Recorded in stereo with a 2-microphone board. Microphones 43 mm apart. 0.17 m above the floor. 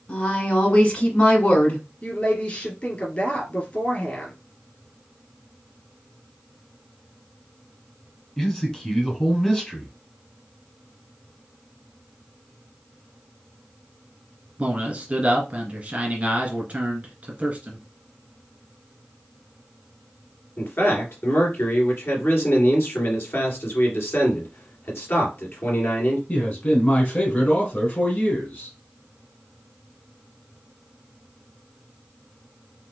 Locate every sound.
0.1 s a woman speaking: 30° left (ahead or behind), 1.3 m
2.0 s a woman speaking: 35° left (ahead or behind), 2 m
8.4 s a man speaking: 15° left (ahead or behind), 1.5 m
14.6 s a man speaking: 35° right (ahead or behind), 1.5 m
20.6 s a man speaking: 60° left (ahead or behind), 2 m
26.3 s a man speaking: 30° left (ahead or behind), 1.3 m